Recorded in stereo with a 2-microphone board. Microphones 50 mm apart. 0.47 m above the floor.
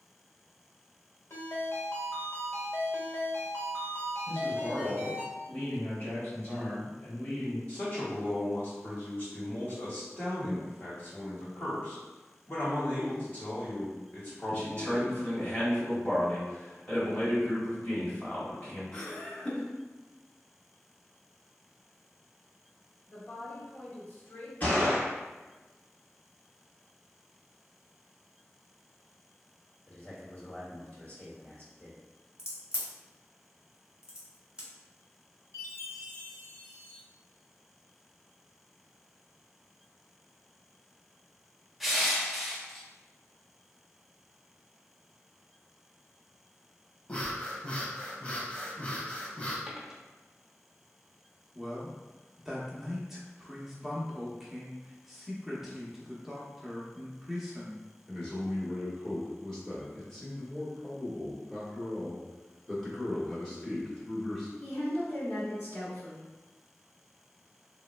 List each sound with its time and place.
1.3 s a ringtone: 70° left (ahead or behind), 1.0 m
4.3 s a man speaking: 30° left (ahead or behind), 2.0 m
7.7 s a man speaking: 35° left (ahead or behind), 1.3 m
14.5 s a man speaking: 25° left (ahead or behind), 1.8 m
18.9 s laughter: 20° left (ahead or behind), 0.8 m
23.1 s a woman speaking: 40° left (ahead or behind), 1.0 m
24.6 s a gunshot: 35° left (ahead or behind), 1.4 m
29.9 s a man speaking: 35° left (ahead or behind), 1.4 m
32.4 s a crack: 15° right (ahead or behind), 1.1 m
35.5 s a chime: 60° left (ahead or behind), 1.1 m
41.8 s crushing: centre (ahead or behind), 0.7 m
47.1 s breathing: 25° left (ahead or behind), 0.5 m
49.7 s a dropped coin: 10° right (ahead or behind), 0.6 m
51.5 s a man speaking: 5° right (ahead or behind), 0.7 m
58.1 s a man speaking: 10° left (ahead or behind), 1.2 m
64.6 s a woman speaking: 45° left (ahead or behind), 1.0 m